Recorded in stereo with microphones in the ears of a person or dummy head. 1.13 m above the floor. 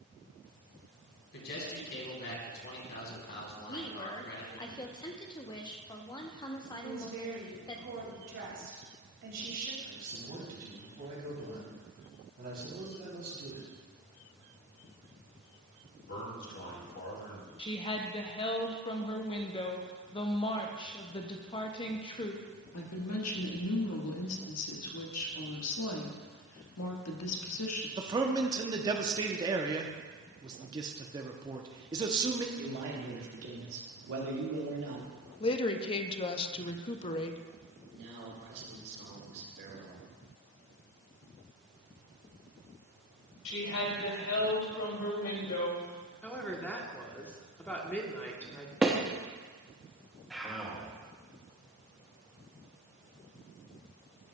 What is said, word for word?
Suggest you table back the twenty thousand pounds line. I feel tempted to wish for one homicidal was very that poorly dressed, and she shook herself. I wanted to before I go to work, but I suppose I must do it. Burns drawing farther. She had beheld from her window the march of the departing troop. I've been mentioning innumerable instances which, on a slide, mark the disposition. The ferment in the devastated area was the gist of their report, is assuming... You lying here, James, whether you will or not. Later it came to us to recuperate. Now President Song was farewell. She had beheld from her window. However, that was about midnight tonight. How?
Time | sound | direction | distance
1.3 | a man speaking | 60° left (ahead or behind) | 3 m
3.6 | a woman speaking | 20° left (ahead or behind) | 0.8 m
6.8 | a woman speaking | 60° right (ahead or behind) | 2 m
9.8 | a man speaking | 45° right (ahead or behind) | 3 m
16.1 | a man speaking | 65° left (ahead or behind) | 2.5 m
17.6 | a woman speaking | 25° left (ahead or behind) | 0.6 m
22.7 | a woman speaking | 85° left | 1.5 m
28.0 | a man speaking | 20° right (ahead or behind) | 0.7 m
32.6 | a man speaking | 70° right (ahead or behind) | 1.8 m
35.4 | a woman speaking | 30° left (ahead or behind) | 0.6 m
37.9 | a man speaking | 65° right (ahead or behind) | 3 m
43.5 | a woman speaking | 75° left (ahead or behind) | 2.5 m
46.2 | a woman speaking | 5° left (ahead or behind) | 1.0 m
48.8 | hammering | 5° right (ahead or behind) | 0.6 m
50.3 | a man speaking | centre (ahead or behind) | 1.9 m